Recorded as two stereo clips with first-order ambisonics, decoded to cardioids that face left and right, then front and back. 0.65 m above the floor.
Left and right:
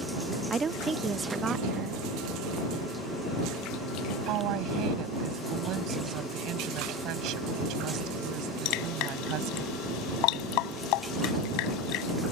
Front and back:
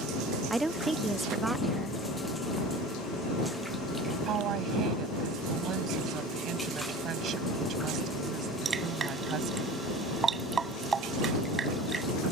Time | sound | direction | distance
0.5 | a woman speaking | 115° right | ?
4.3 | a woman speaking | 130° right | ?
8.7 | dripping | 110° left | ?